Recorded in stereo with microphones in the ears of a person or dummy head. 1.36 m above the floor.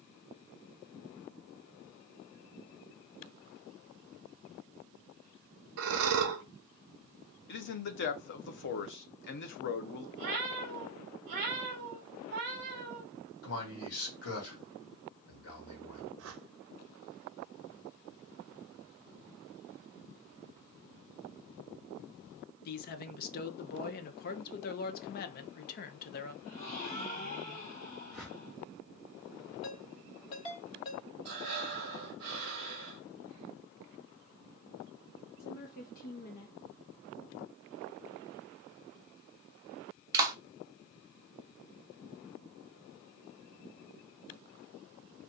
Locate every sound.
5.8 s breathing: 70° right (ahead or behind), 0.6 m
7.5 s a man speaking: 50° left (ahead or behind), 0.5 m
10.2 s a cat meowing: 45° right (ahead or behind), 1.0 m
13.4 s a man speaking: 75° left (ahead or behind), 1.6 m
16.2 s a whoosh: 70° right (ahead or behind), 0.6 m
22.6 s a man speaking: 55° left (ahead or behind), 0.6 m
26.4 s a gasp: 50° left (ahead or behind), 1.5 m
28.1 s a whoosh: centre (ahead or behind), 1.4 m
29.6 s a ringtone: 35° left (ahead or behind), 1.2 m
31.2 s breathing: 55° right (ahead or behind), 0.9 m
35.4 s a woman speaking: 55° left (ahead or behind), 0.7 m
40.1 s a clap: 10° right (ahead or behind), 0.7 m